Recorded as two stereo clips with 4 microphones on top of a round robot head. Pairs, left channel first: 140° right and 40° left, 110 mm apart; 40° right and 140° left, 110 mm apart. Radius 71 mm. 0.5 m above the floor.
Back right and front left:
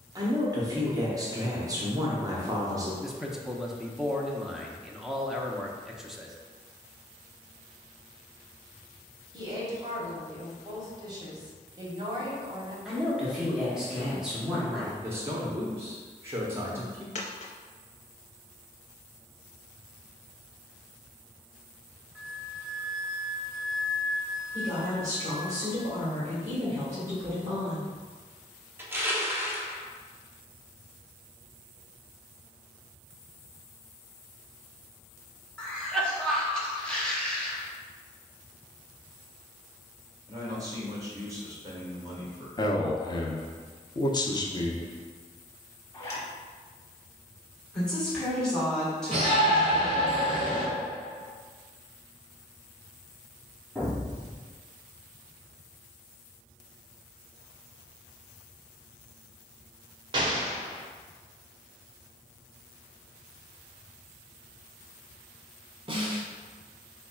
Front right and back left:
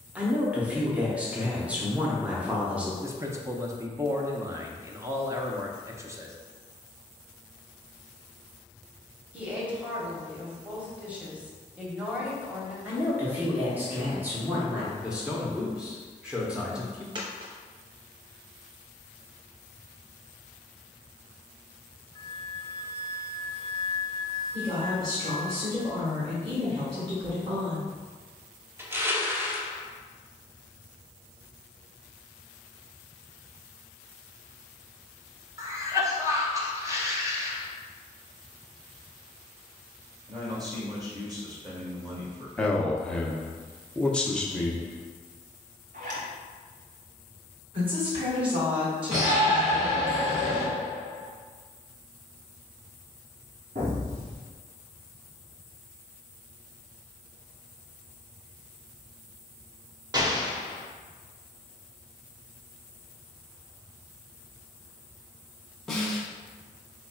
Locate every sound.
0.1 s a woman speaking: 70° left, 0.8 m
3.0 s a man speaking: 120° left, 0.7 m
9.3 s a woman speaking: 70° left, 1.3 m
12.8 s a woman speaking: 110° left, 1.2 m
15.0 s a man speaking: 65° left, 0.9 m
17.1 s a dropped coin: 170° right, 0.7 m
22.1 s a flute: 35° right, 1.3 m
24.5 s a woman speaking: 95° left, 1.8 m
28.8 s crushing: 90° left, 0.9 m
35.6 s a cough: 145° left, 1.3 m
40.3 s a man speaking: 95° left, 1.8 m
42.6 s a man speaking: 115° right, 0.8 m
45.9 s a zipper: 150° left, 1.2 m
47.7 s a woman speaking: 135° left, 1.8 m
49.1 s a shout: 80° left, 1.9 m
53.8 s an explosion: 120° left, 1.6 m
60.1 s an explosion: 85° left, 0.7 m
65.9 s a snare drum: 50° left, 1.1 m